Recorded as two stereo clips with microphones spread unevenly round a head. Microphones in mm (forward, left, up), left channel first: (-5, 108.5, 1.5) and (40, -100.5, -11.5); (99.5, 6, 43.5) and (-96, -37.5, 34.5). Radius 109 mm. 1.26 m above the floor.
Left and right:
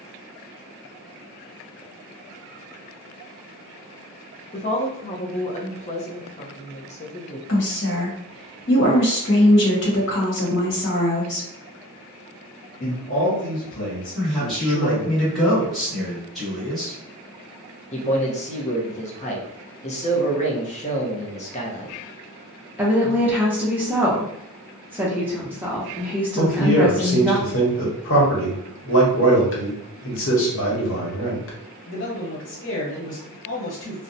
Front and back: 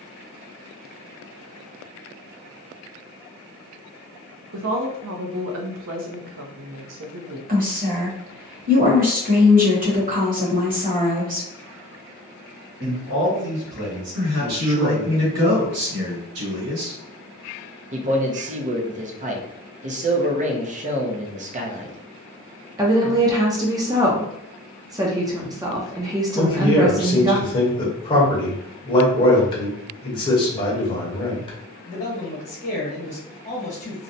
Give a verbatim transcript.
With all the probable unpleasant accompaniments of the good. Oh, sir, you are a stranger to the cause of my sorrows. In all these plays, perhaps you would like me to go, sneered Julius. He pointed seaward with his pipe. His silver ring shone in the skylight. Evidently it has to be so, said he to himself, and hastily Ophir undressing seems got... to think that property, like royalty, exists by divine right. The nobleman looked scared and was almost too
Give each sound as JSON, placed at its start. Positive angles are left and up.
{"t": 4.5, "sound": "a woman speaking", "azimuth_deg": 165, "distance_m": 0.5}
{"t": 7.5, "sound": "a woman speaking", "azimuth_deg": 140, "distance_m": 1.1}
{"t": 12.8, "sound": "a man speaking", "azimuth_deg": 160, "distance_m": 1.4}
{"t": 14.2, "sound": "a man speaking", "azimuth_deg": -170, "distance_m": 1.2}
{"t": 17.9, "sound": "a man speaking", "azimuth_deg": 155, "distance_m": 0.6}
{"t": 22.8, "sound": "a woman speaking", "azimuth_deg": -140, "distance_m": 0.5}
{"t": 26.4, "sound": "a man speaking", "azimuth_deg": 80, "distance_m": 1.1}
{"t": 31.9, "sound": "a man speaking", "azimuth_deg": 70, "distance_m": 1.1}